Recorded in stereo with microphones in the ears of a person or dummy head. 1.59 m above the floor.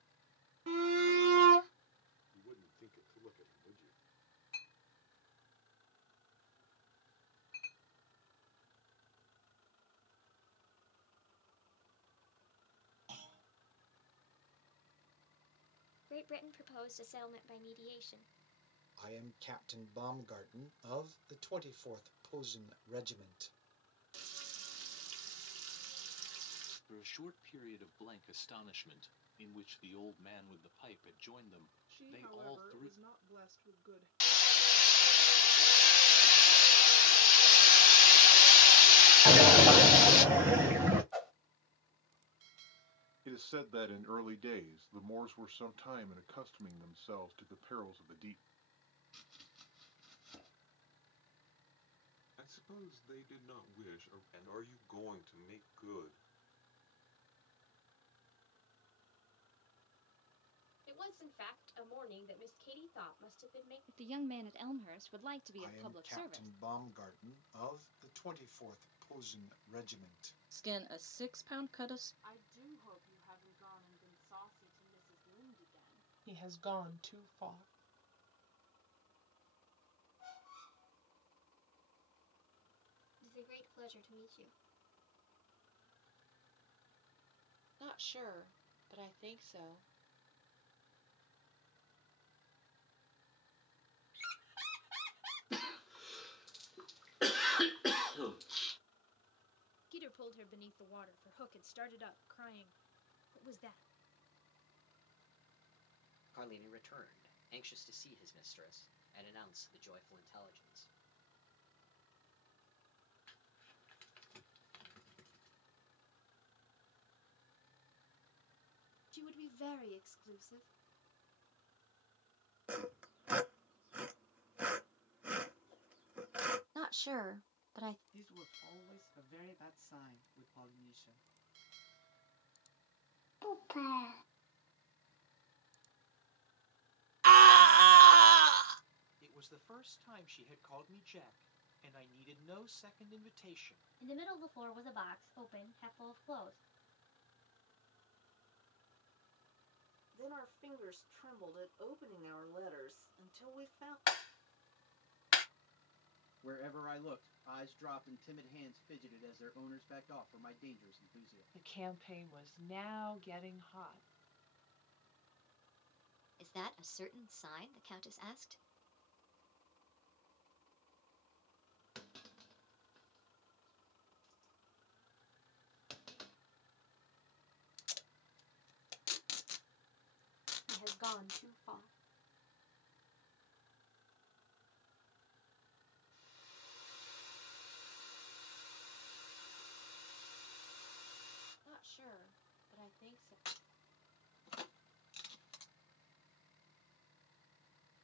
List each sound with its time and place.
0.7 s a shout: 35° right (ahead or behind), 0.7 m; by 1.7 s 45° right (ahead or behind), 0.7 m
2.3 s a man speaking: 70° left (ahead or behind), 1.1 m
4.5 s a clink: 30° left (ahead or behind), 1.2 m
13.1 s a clunk: 35° right (ahead or behind), 1.0 m
16.1 s a woman speaking: 60° left (ahead or behind), 0.7 m
19.0 s a man speaking: 30° right (ahead or behind), 0.8 m
24.1 s frying: 80° right, 0.6 m
26.9 s a man speaking: 40° left (ahead or behind), 0.7 m
31.9 s a woman speaking: 65° right (ahead or behind), 0.6 m
34.2 s hammering: 50° left (ahead or behind), 0.7 m
39.2 s breathing: 15° right (ahead or behind), 0.6 m
41.1 s a whoosh: centre (ahead or behind), 1.0 m
43.2 s a man speaking: 35° right (ahead or behind), 0.6 m
49.1 s chopping: centre (ahead or behind), 0.8 m
52.4 s a man speaking: 50° left (ahead or behind), 1.1 m
54.3 s a man speaking: 70° left (ahead or behind), 1.3 m
60.9 s a woman speaking: 80° left, 1.3 m
63.9 s a woman speaking: 40° right (ahead or behind), 0.6 m
65.6 s a man speaking: 70° left (ahead or behind), 1.2 m
70.5 s a woman speaking: 20° right (ahead or behind), 0.6 m
72.2 s a woman speaking: 20° right (ahead or behind), 0.8 m
76.3 s a woman speaking: 25° right (ahead or behind), 1.0 m
80.2 s a squeak: 40° left (ahead or behind), 1.3 m
83.2 s a woman speaking: 75° left (ahead or behind), 1.5 m
87.8 s a woman speaking: 35° right (ahead or behind), 0.9 m
94.1 s a squeak: 10° right (ahead or behind), 0.7 m
95.5 s a cough: 5° left (ahead or behind), 0.6 m
99.9 s a woman speaking: 65° left (ahead or behind), 0.6 m
106.3 s a man speaking: 50° left (ahead or behind), 0.7 m
113.3 s crumpling: 10° left (ahead or behind), 0.9 m
119.1 s a woman speaking: 85° left, 1.0 m
122.7 s sawing: 5° right (ahead or behind), 0.5 m
126.8 s a woman speaking: 25° right (ahead or behind), 0.6 m
128.1 s a man speaking: 35° left (ahead or behind), 1.6 m
133.4 s a child speaking: 20° left (ahead or behind), 0.6 m
137.2 s a scream: 55° right (ahead or behind), 0.5 m
139.2 s a man speaking: 5° right (ahead or behind), 0.8 m
144.0 s a woman speaking: 35° left (ahead or behind), 1.6 m
150.1 s a woman speaking: 40° right (ahead or behind), 1.0 m
154.1 s a clap: 80° left, 1.4 m
156.4 s a man speaking: 50° left (ahead or behind), 0.9 m
161.5 s a woman speaking: 5° left (ahead or behind), 1.1 m
166.4 s a woman speaking: centre (ahead or behind), 0.9 m
171.9 s a clunk: 5° left (ahead or behind), 0.7 m
177.8 s tape being pulled: 70° left (ahead or behind), 0.6 m
180.7 s a woman speaking: 40° left (ahead or behind), 1.5 m
186.1 s a hair dryer: 55° left (ahead or behind), 1.2 m
191.7 s a woman speaking: 35° left (ahead or behind), 1.5 m
193.4 s a crack: 30° left (ahead or behind), 0.5 m